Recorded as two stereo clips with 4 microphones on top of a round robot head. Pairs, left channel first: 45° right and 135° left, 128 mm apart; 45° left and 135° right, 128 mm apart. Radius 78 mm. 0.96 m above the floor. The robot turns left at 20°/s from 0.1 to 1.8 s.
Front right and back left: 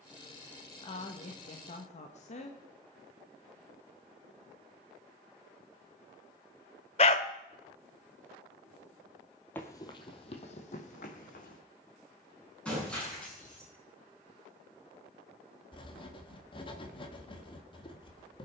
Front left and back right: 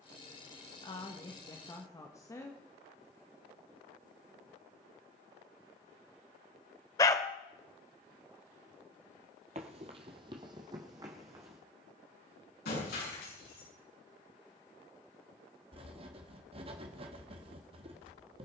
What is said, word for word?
Ah, yes, yes, I thought so.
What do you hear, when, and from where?
0.8 s a woman speaking: straight ahead, 1.5 m; by 2.6 s 20° right, 1.5 m
7.0 s a dog barking: 15° right, 0.8 m
9.6 s running footsteps: 115° right, 1.2 m; by 11.6 s 70° right, 3 m
12.7 s breaking glass: 40° left, 7 m
15.7 s writing: 90° right, 2.0 m